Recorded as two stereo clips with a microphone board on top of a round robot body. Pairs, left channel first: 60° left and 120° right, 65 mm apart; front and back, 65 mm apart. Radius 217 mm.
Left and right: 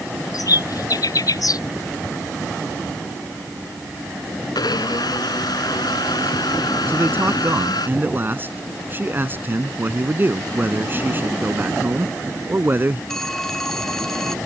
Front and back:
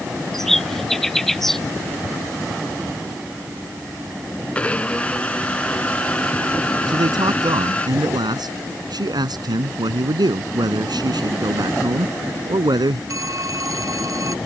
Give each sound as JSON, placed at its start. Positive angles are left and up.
{"t": 0.3, "sound": "a bird", "azimuth_deg": 85}
{"t": 4.5, "sound": "a blender", "azimuth_deg": 70}
{"t": 6.9, "sound": "a man speaking", "azimuth_deg": 180}
{"t": 13.1, "sound": "a phone ringing", "azimuth_deg": 140}